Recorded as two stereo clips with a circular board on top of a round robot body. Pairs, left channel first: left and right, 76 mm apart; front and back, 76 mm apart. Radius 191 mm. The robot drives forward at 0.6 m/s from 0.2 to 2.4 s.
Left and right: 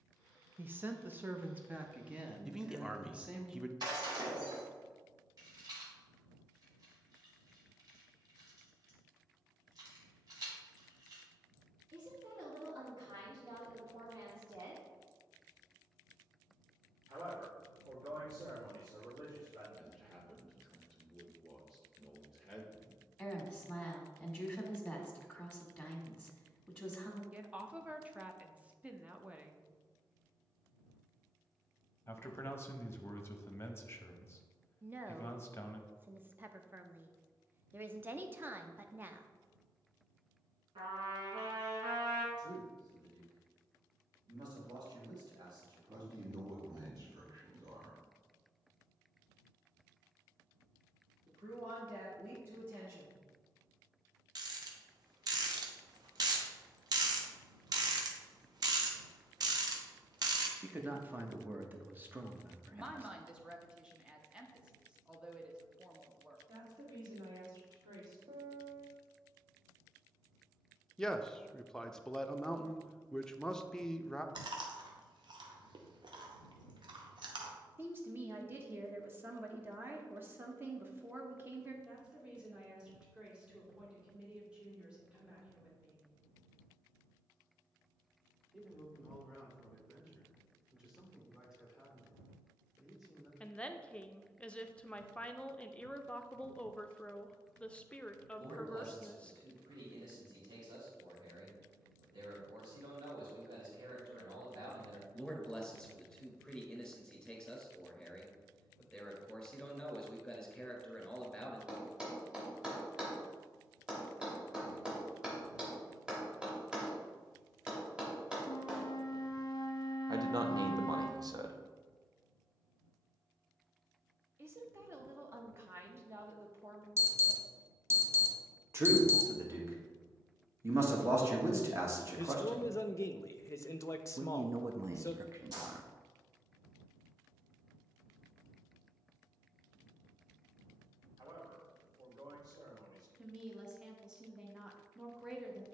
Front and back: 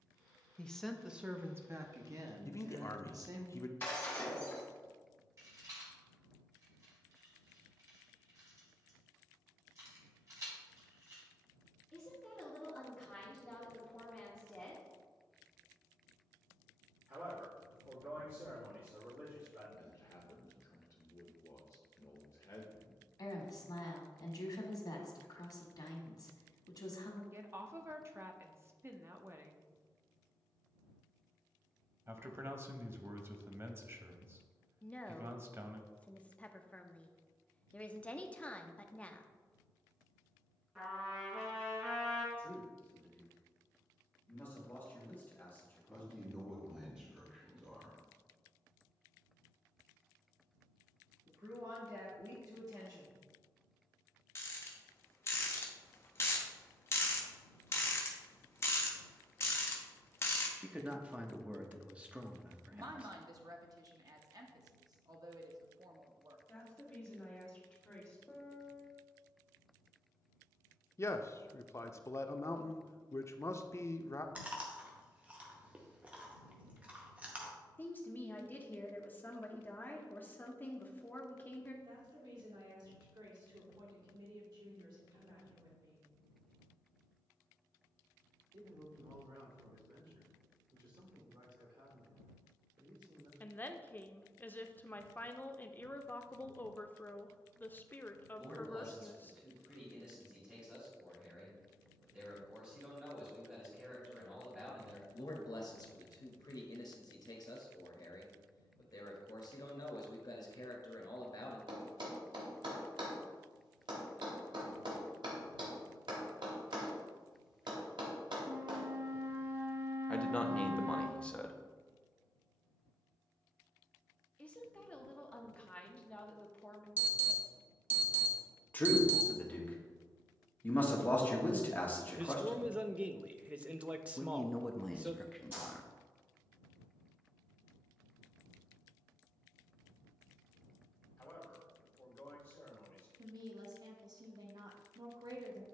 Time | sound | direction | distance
0.6 | a woman speaking | 60° right | 0.9 m
2.5 | a man speaking | 10° right | 0.8 m
3.8 | breaking glass | 65° right | 1.9 m
5.4 | a rattle | 130° right | 1.3 m
11.9 | a woman speaking | 80° right | 2 m
17.1 | a man speaking | 140° right | 2.5 m
19.8 | a man speaking | 5° right | 1.2 m
23.2 | a woman speaking | 10° left | 1.4 m
27.3 | a woman speaking | 150° right | 0.9 m
32.1 | a man speaking | 135° left | 1.0 m
34.8 | a woman speaking | 55° right | 0.8 m
40.8 | a trumpet | 100° right | 2 m
42.4 | a man speaking | 70° right | 2.5 m
45.9 | a man speaking | 105° right | 2 m
51.3 | a woman speaking | 150° right | 1.8 m
54.4 | a rattle | 55° right | 0.6 m
60.6 | a man speaking | 125° right | 1.0 m
62.7 | a woman speaking | 165° right | 0.9 m
66.5 | a woman speaking | 80° right | 2.5 m
68.3 | a piano | 85° right | 0.6 m
71.0 | a man speaking | 15° left | 0.7 m
74.3 | chewing | 110° right | 0.6 m
77.8 | a woman speaking | 50° right | 1.3 m
81.8 | a woman speaking | 165° right | 2.5 m
88.5 | a man speaking | 170° right | 2 m
93.4 | a woman speaking | 30° left | 0.7 m
98.4 | a man speaking | 105° right | 3 m
105.1 | a man speaking | 15° left | 1.7 m
111.7 | a thud | 170° right | 0.7 m
118.5 | a flute | 125° left | 0.8 m
120.1 | a man speaking | 75° right | 0.9 m
124.4 | a woman speaking | 65° right | 1.1 m
127.0 | an alarm | 125° right | 1.1 m
128.7 | a man speaking | 55° right | 1.6 m
132.2 | a man speaking | 115° left | 0.6 m
134.2 | a man speaking | 85° right | 0.6 m
135.5 | a dropped coin | 115° right | 2.5 m
141.2 | a man speaking | 70° right | 2.5 m
143.2 | a woman speaking | 170° right | 0.9 m